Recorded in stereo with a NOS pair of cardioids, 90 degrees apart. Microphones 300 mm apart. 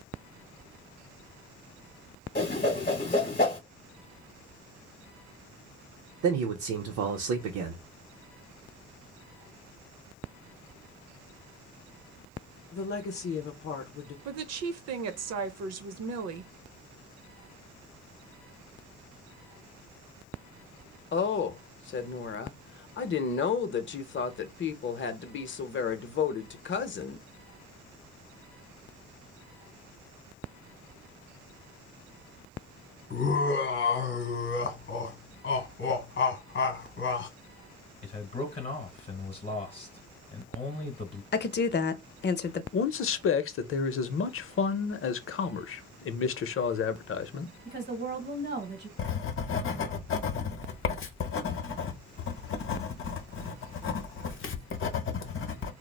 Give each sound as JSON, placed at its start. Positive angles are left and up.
{"t": 2.4, "sound": "a whoosh", "azimuth_deg": 30, "distance_m": 1.3}
{"t": 6.2, "sound": "a man speaking", "azimuth_deg": -70, "distance_m": 0.7}
{"t": 12.7, "sound": "a woman speaking", "azimuth_deg": 50, "distance_m": 0.6}
{"t": 14.2, "sound": "a woman speaking", "azimuth_deg": -60, "distance_m": 0.7}
{"t": 21.1, "sound": "a woman speaking", "azimuth_deg": 40, "distance_m": 0.7}
{"t": 33.1, "sound": "laughter", "azimuth_deg": 35, "distance_m": 1.2}
{"t": 38.0, "sound": "a man speaking", "azimuth_deg": 30, "distance_m": 1.3}
{"t": 41.3, "sound": "a woman speaking", "azimuth_deg": 35, "distance_m": 0.6}
{"t": 42.7, "sound": "a man speaking", "azimuth_deg": 45, "distance_m": 0.6}
{"t": 47.6, "sound": "a woman speaking", "azimuth_deg": -35, "distance_m": 1.4}
{"t": 49.0, "sound": "writing", "azimuth_deg": 45, "distance_m": 0.8}